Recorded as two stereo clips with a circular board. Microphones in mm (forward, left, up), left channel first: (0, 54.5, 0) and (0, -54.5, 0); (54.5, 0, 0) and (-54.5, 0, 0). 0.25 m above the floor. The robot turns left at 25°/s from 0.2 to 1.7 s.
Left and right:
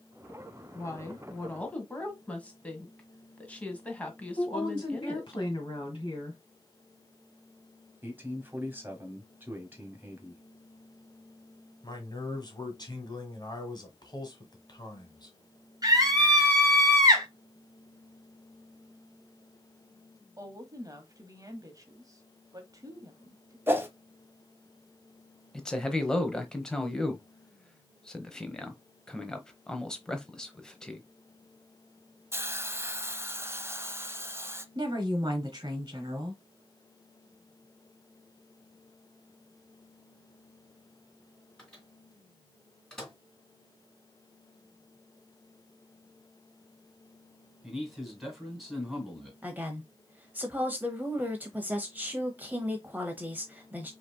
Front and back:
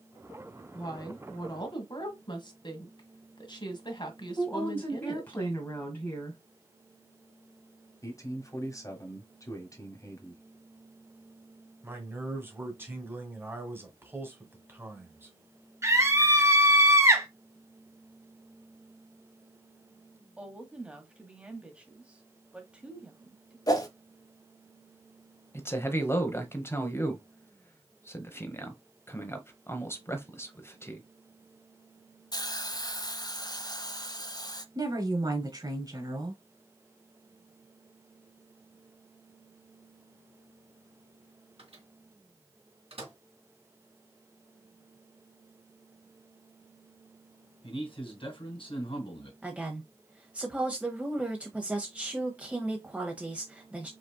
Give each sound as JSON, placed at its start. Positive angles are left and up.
{"t": 0.7, "sound": "a woman speaking", "azimuth_deg": 40, "distance_m": 1.5}
{"t": 4.4, "sound": "a woman speaking", "azimuth_deg": 65, "distance_m": 2.0}
{"t": 8.0, "sound": "a man speaking", "azimuth_deg": -30, "distance_m": 1.6}
{"t": 11.8, "sound": "a man speaking", "azimuth_deg": 120, "distance_m": 1.7}
{"t": 15.8, "sound": "a scream", "azimuth_deg": -130, "distance_m": 2.0}
{"t": 20.4, "sound": "a woman speaking", "azimuth_deg": -105, "distance_m": 1.2}
{"t": 23.7, "sound": "a whoosh", "azimuth_deg": -30, "distance_m": 1.0}
{"t": 25.5, "sound": "a man speaking", "azimuth_deg": 15, "distance_m": 1.0}
{"t": 32.3, "sound": "a hiss", "azimuth_deg": -35, "distance_m": 0.5}
{"t": 34.8, "sound": "a woman speaking", "azimuth_deg": -135, "distance_m": 2.0}
{"t": 41.6, "sound": "a microwave", "azimuth_deg": 175, "distance_m": 2.5}
{"t": 47.6, "sound": "a man speaking", "azimuth_deg": -5, "distance_m": 2.5}
{"t": 49.4, "sound": "a woman speaking", "azimuth_deg": -125, "distance_m": 0.9}